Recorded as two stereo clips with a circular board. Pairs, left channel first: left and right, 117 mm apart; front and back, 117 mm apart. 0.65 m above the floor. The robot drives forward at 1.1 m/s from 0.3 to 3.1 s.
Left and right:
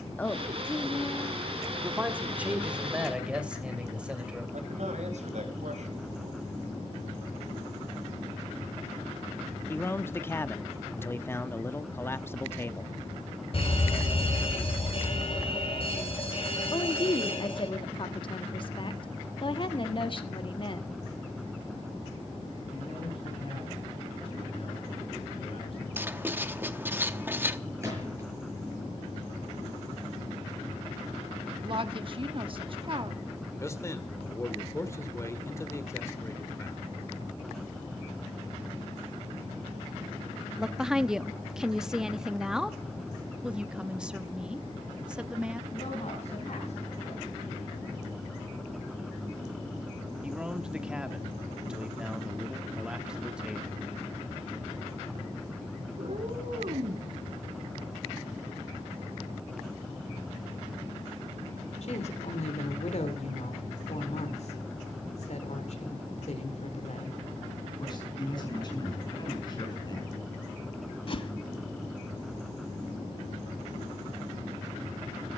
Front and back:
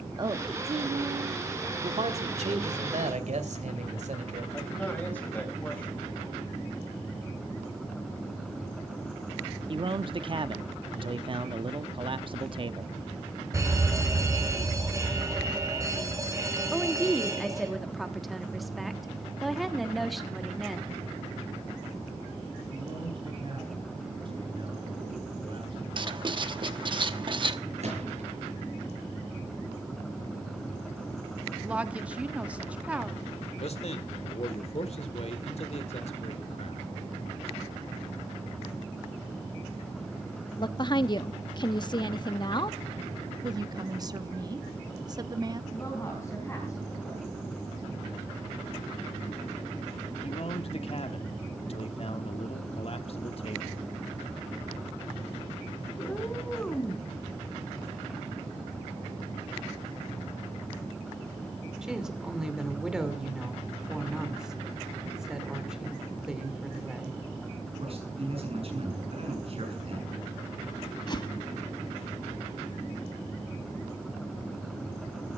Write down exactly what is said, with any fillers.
Oh, We'll find some changes in that, I guess, in the Senate bill. I cannot answer that question. He roamed the cabin until he found a little collapsible table. Oh, indeed, I said with a proper tone of respect, though I had no notion what he meant. Log gives you no such power. Just then, the warrior forced his way into the adjuster of his mouth. Look behind you. Can you see anything now? Will you come and serve me? Said the man. No harm, so fast. He roamed the cabin until he found a little collapsible table. Ooh. She has only been a widow, you know, four months, said Ormsby, pleading for delay. Of course, he hasn't much money, but I don't care for that.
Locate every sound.
0.2 s a woman speaking: 155° left, 0.7 m; by 1.4 s 175° left, 1.8 m
1.8 s a man speaking: 160° right, 1.2 m; by 4.4 s 170° right, 2.5 m
4.5 s a man speaking: 80° right, 4.5 m
9.7 s a man speaking: 155° left, 0.7 m
13.5 s a fire alarm: 120° left, 4 m
16.7 s a woman speaking: 90° left, 1.3 m
22.7 s a man speaking: 130° left, 10 m
26.0 s writing: 155° right, 0.9 m
27.8 s a gunshot: 160° right, 8 m
31.6 s a woman speaking: 105° right, 1.1 m
33.6 s a man speaking: 25° left, 1.6 m
40.6 s a woman speaking: 10° right, 0.6 m
43.4 s a woman speaking: 165° right, 0.7 m
45.7 s a woman speaking: 65° left, 4.5 m
50.2 s a man speaking: 10° right, 1.0 m
56.0 s a cat meowing: 80° right, 1.6 m
61.8 s a woman speaking: 95° left, 2.5 m
67.8 s a man speaking: 145° left, 7 m
71.1 s a whoosh: 50° left, 1.0 m